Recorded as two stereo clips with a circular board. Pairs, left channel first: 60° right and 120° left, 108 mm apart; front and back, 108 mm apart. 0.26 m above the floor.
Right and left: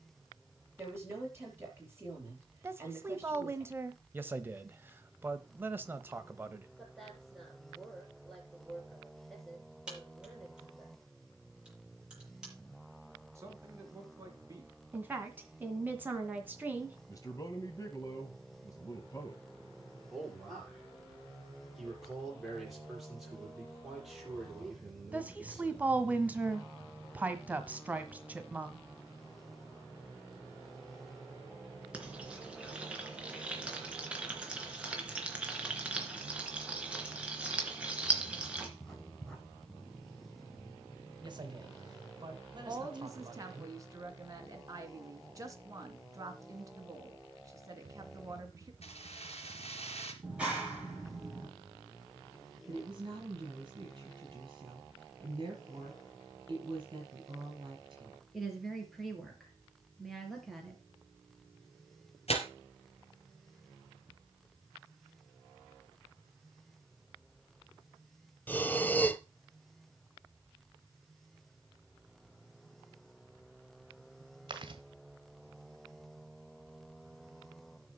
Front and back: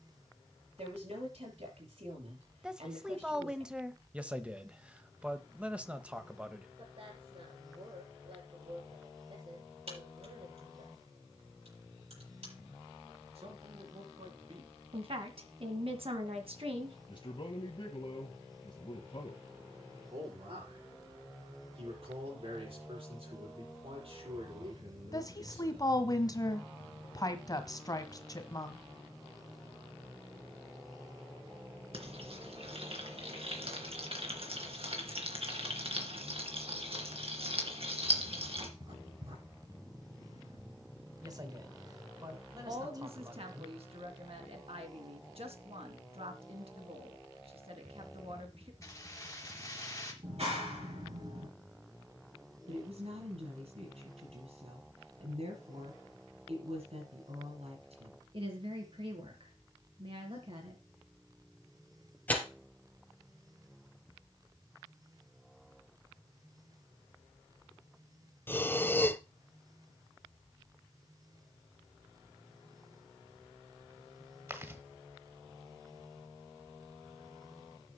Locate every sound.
0.8 s a woman speaking: 175° right, 7 m
2.6 s a woman speaking: 110° left, 1.1 m
4.1 s a man speaking: 130° left, 1.1 m
6.8 s a woman speaking: 150° right, 8 m
9.9 s a crack: 160° right, 7 m
13.3 s a man speaking: straight behind, 3.5 m
14.9 s a woman speaking: 170° right, 2.5 m
17.1 s a man speaking: 15° right, 1.6 m
20.1 s a man speaking: 150° right, 8 m
25.1 s a woman speaking: 50° left, 1.7 m
31.9 s frying: 160° right, 3 m
38.8 s writing: 145° right, 7 m
41.2 s a man speaking: 145° left, 2 m
42.6 s a woman speaking: 175° left, 2 m
48.8 s keys jangling: 60° right, 3.5 m
50.2 s a clap: 160° right, 5.5 m
52.7 s a woman speaking: 165° left, 6 m
58.3 s a woman speaking: 150° right, 5 m
62.3 s tearing paper: 75° right, 2.5 m
68.5 s breathing: 25° right, 0.7 m
74.5 s chewing: 120° left, 1.8 m